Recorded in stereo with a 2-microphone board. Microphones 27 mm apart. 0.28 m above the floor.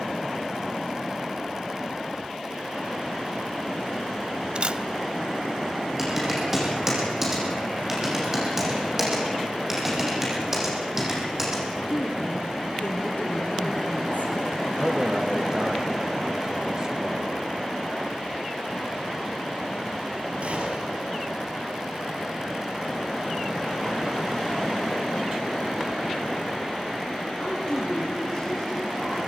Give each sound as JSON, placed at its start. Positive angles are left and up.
{"t": 4.5, "sound": "a camera shutter", "side_deg": -45, "distance_m": 0.9}
{"t": 6.0, "sound": "typing on a keyboard", "side_deg": -20, "distance_m": 7.5}
{"t": 11.9, "sound": "a woman speaking", "side_deg": 80, "distance_m": 7.0}
{"t": 14.8, "sound": "a man speaking", "side_deg": -30, "distance_m": 1.2}
{"t": 20.4, "sound": "a gunshot", "side_deg": -50, "distance_m": 5.5}
{"t": 27.4, "sound": "a woman speaking", "side_deg": 20, "distance_m": 4.5}